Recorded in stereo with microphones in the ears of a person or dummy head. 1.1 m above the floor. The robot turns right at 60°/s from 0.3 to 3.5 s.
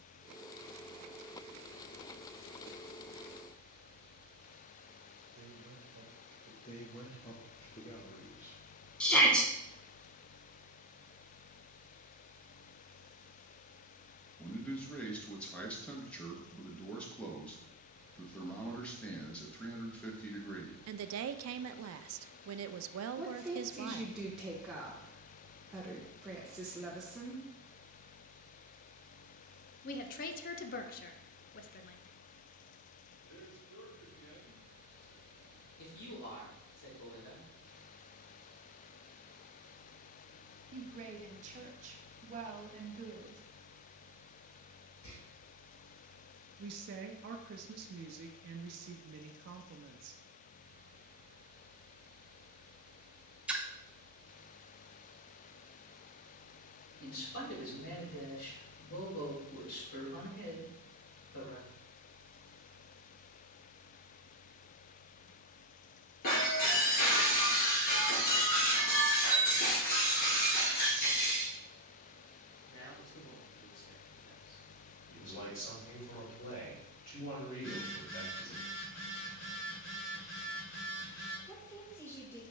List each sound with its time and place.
5.3 s a man speaking: 65° right (ahead or behind), 1.1 m
6.7 s a man speaking: 25° left (ahead or behind), 1.0 m
9.0 s a shout: 5° left (ahead or behind), 1.0 m
14.4 s a man speaking: 10° left (ahead or behind), 1.1 m
20.9 s a woman speaking: 85° right, 0.5 m
23.2 s a woman speaking: 5° right (ahead or behind), 0.8 m
29.8 s a woman speaking: 40° left (ahead or behind), 0.5 m
33.2 s a man speaking: 85° left, 3 m
35.8 s a man speaking: 60° left (ahead or behind), 3 m
40.7 s a woman speaking: 40° right (ahead or behind), 1.4 m
45.0 s a door slam: 60° left (ahead or behind), 3.5 m
46.6 s a woman speaking: 60° right (ahead or behind), 0.7 m
53.5 s a splash: 5° right (ahead or behind), 0.5 m
57.0 s a man speaking: 70° left (ahead or behind), 4 m
66.2 s breaking glass: 50° left (ahead or behind), 3.5 m
72.7 s a man speaking: 65° left (ahead or behind), 1.6 m
75.1 s a man speaking: 45° left (ahead or behind), 4 m
77.5 s a phone buzzing: 70° left (ahead or behind), 2 m
81.5 s a woman speaking: 15° left (ahead or behind), 1.4 m